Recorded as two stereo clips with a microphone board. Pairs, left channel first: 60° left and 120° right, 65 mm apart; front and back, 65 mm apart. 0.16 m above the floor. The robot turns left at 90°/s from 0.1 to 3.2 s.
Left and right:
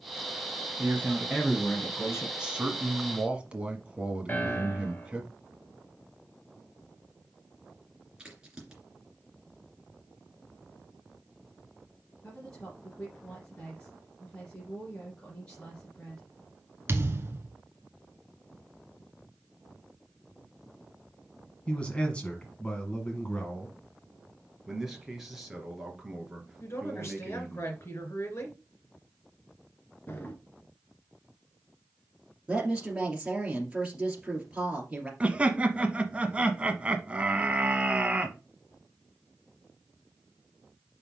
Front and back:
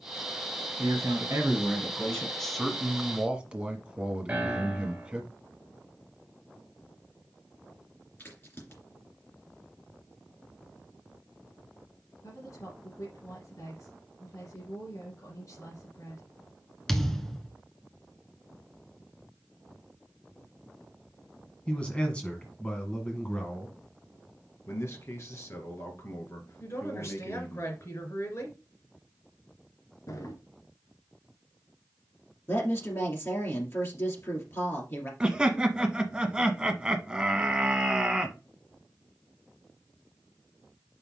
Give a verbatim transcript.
They are found everywhere that glacial. Certain moth-like qualities in him kept. Cover the top with whipped whites of eggs and place a raw yolk on each slice of bread. He was answered by a loving growl. When this case is settled, I'll come over. You don't understand, cried Peter hurriedly. Let Mister Mangasarian first disprove Paul, he re-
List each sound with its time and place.
0.8 s a man speaking: 165° right, 2.5 m; by 2.3 s 60° left, 2.5 m
2.4 s a man speaking: 75° right, 1.4 m; by 5.3 s 150° right, 1.4 m
4.3 s a piano: 110° left, 1.6 m
8.2 s a crack: 45° right, 2.5 m
12.2 s a woman speaking: 10° right, 2.5 m
16.9 s a thud: 85° right, 0.9 m
21.7 s a man speaking: 35° left, 1.6 m
24.7 s a man speaking: 35° right, 2 m
26.6 s a man speaking: 30° left, 2.5 m
30.1 s a drawer: 10° left, 1.3 m
32.5 s a woman speaking: 45° right, 2.5 m
35.2 s laughter: 135° right, 1.0 m